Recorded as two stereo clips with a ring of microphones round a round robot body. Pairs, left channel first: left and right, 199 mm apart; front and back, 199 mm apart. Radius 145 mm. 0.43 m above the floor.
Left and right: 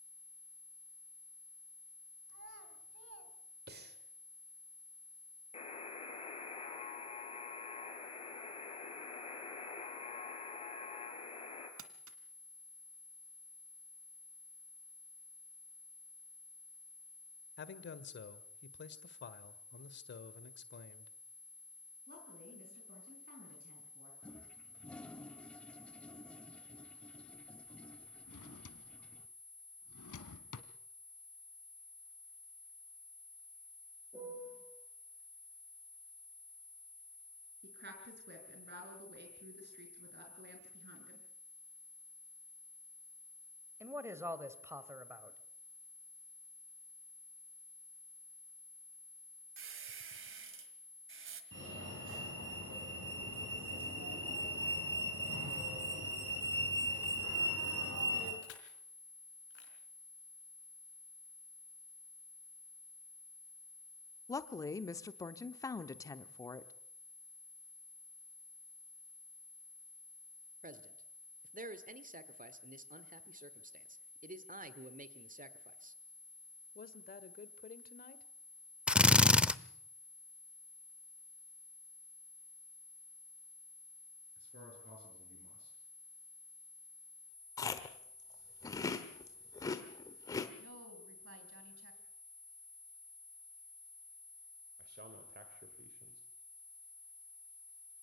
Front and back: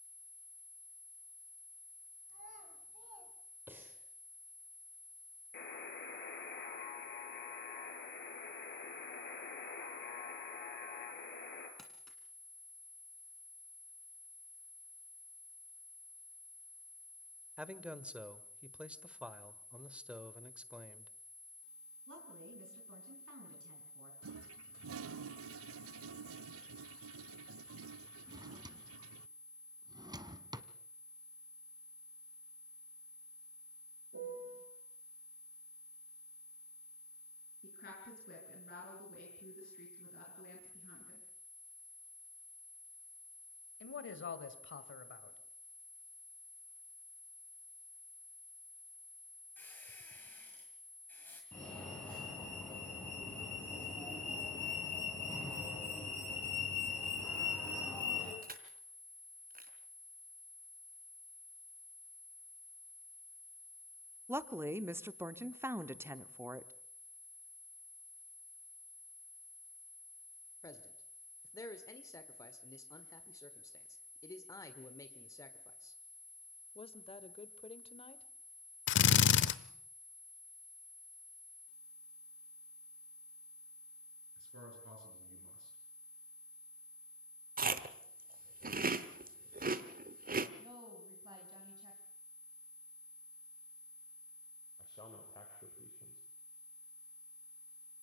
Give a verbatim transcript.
Having done so, he placed the file on the stove and exclaimed, Luckily, Mister Thornton found a tent for it. He cracked his whip and rattled away through the streets without a glance behind him. And what is all this pother about? Luckily, Mister Thornton found a tenant for it. President, if there is any sacrifice in this unhappy circumstance, it is I who am making the sacrifice. Wasn't that a good pudding tonight? As far as possible, you must. No, replied Johnny Chuck. I shall not tax your patience.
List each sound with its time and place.
2.3 s a child speaking: 125° right, 3.5 m; by 3.3 s 95° right, 3 m
3.7 s breathing: 100° right, 2 m
5.5 s a buzzer: 30° left, 5.5 m
11.8 s crumpling: 90° right, 1.7 m
17.6 s a man speaking: 95° left, 1.6 m
22.1 s a woman speaking: 145° right, 5 m
24.2 s a toilet flushing: 175° left, 0.5 m
28.3 s a drawer: 110° left, 1.3 m
34.1 s a piano: 175° right, 7.5 m
37.6 s a woman speaking: 60° right, 5 m
43.8 s a man speaking: 15° right, 2 m
49.6 s a squeak: 85° right, 1.7 m
51.5 s a fire alarm: 85° right, 7 m
58.4 s crushing: 135° left, 3.5 m
64.3 s a woman speaking: 130° left, 0.9 m
70.6 s a man speaking: 70° right, 1.5 m
76.8 s a woman speaking: 55° left, 1.8 m
78.9 s a drill: 5° right, 0.9 m
84.4 s a man speaking: 145° right, 6 m
87.6 s chewing: 160° left, 1.3 m
90.6 s a woman speaking: 105° right, 3.5 m
94.8 s a man speaking: 70° right, 2 m